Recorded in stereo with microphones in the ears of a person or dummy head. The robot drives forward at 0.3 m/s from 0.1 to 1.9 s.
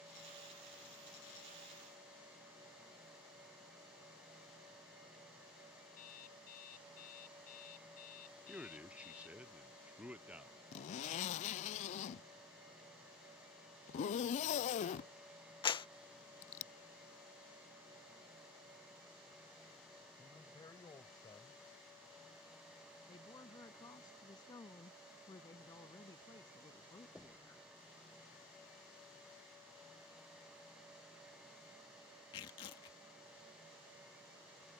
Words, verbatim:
Here it is, she said, and threw it down. Very old, son. They bore her across to the stone, where they had already placed a little boat for her.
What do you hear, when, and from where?
6.0 s an alarm clock: 50° left (ahead or behind)
8.5 s a man speaking: 5° right (ahead or behind)
10.7 s a zipper: 40° left (ahead or behind)
15.6 s a clap: 25° left (ahead or behind)
20.2 s a man speaking: 20° left (ahead or behind)
23.1 s a woman speaking: 20° left (ahead or behind)
27.1 s knocking: centre (ahead or behind)
32.3 s tearing paper: 30° left (ahead or behind)